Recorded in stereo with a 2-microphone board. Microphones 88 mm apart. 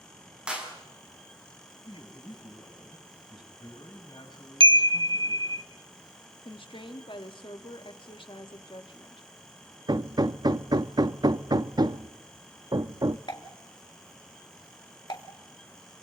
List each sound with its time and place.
0.5 s a clap: 10° right (ahead or behind), 5.5 m
1.9 s a man speaking: 65° left (ahead or behind), 7.5 m
4.6 s a chime: 65° right (ahead or behind), 0.7 m
6.5 s a woman speaking: 70° left (ahead or behind), 1.7 m
9.9 s hammering: 45° right (ahead or behind), 0.5 m
13.3 s a pop: 55° left (ahead or behind), 2.5 m